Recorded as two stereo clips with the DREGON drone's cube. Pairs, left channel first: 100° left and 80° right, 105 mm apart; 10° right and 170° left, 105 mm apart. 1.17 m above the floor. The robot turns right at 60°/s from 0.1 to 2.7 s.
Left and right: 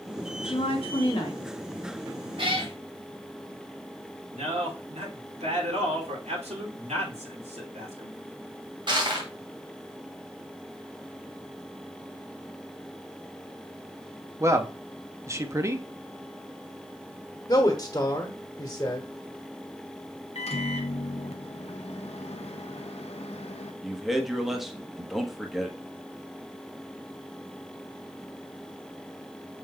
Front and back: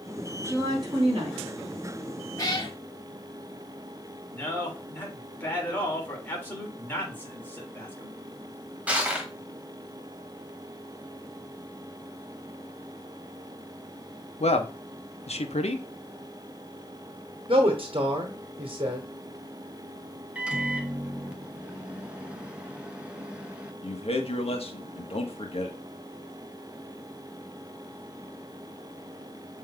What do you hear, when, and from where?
0.4 s a woman speaking: 100° left, 3 m; by 1.4 s 160° left, 3 m
2.4 s a cat meowing: 65° right, 1.6 m; by 2.7 s 45° right, 1.6 m
4.3 s a man speaking: 80° right, 2.5 m
8.9 s crushing: 115° right, 1.6 m
14.4 s a man speaking: 15° right, 0.9 m
17.5 s a man speaking: 150° left, 1.0 m
20.4 s a microwave: 90° left, 0.7 m
23.8 s a man speaking: 10° left, 1.1 m